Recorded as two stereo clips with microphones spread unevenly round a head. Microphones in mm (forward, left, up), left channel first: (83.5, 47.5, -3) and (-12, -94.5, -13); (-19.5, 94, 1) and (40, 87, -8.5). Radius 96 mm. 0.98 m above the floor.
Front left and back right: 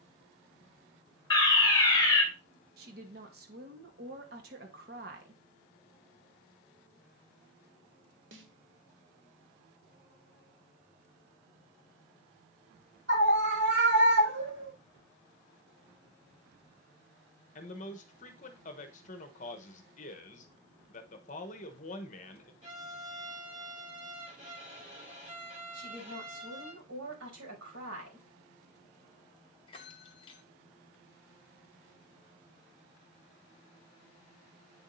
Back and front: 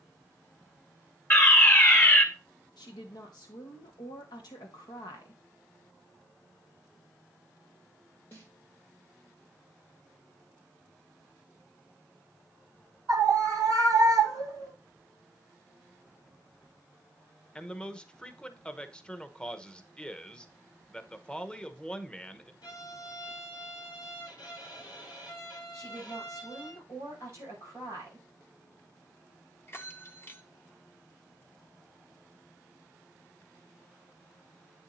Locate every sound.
1.3 s a fire alarm: 120° left, 1.9 m
2.8 s a woman speaking: 160° right, 1.2 m
8.3 s a snare drum: 115° right, 1.6 m
13.1 s a scream: 115° right, 7 m
17.6 s a man speaking: 90° left, 1.0 m
22.6 s a violin: 175° right, 5 m
25.7 s a woman speaking: 125° right, 6.5 m
29.7 s a bell: 120° left, 1.1 m